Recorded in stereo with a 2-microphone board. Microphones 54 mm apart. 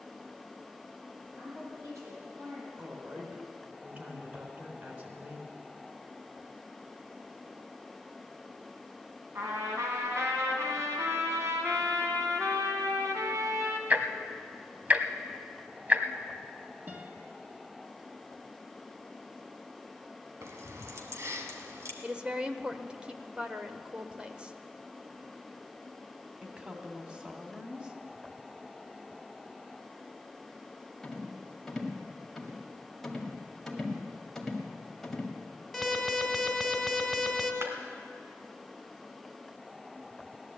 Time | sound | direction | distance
1.4 | a woman speaking | 65° right (ahead or behind) | 8 m
2.8 | a woman speaking | 40° right (ahead or behind) | 4 m
9.3 | a trumpet | 60° right (ahead or behind) | 2.5 m
13.9 | ticking | 30° right (ahead or behind) | 0.9 m
16.9 | a guitar | 35° right (ahead or behind) | 1.8 m
20.4 | keys jangling | 65° right (ahead or behind) | 1.6 m
22.0 | a woman speaking | 20° right (ahead or behind) | 0.8 m
26.4 | a woman speaking | 20° right (ahead or behind) | 2.0 m
31.0 | a rattle | 5° left (ahead or behind) | 2 m
35.7 | an alarm | centre (ahead or behind) | 1.5 m
37.6 | a clap | 55° right (ahead or behind) | 2 m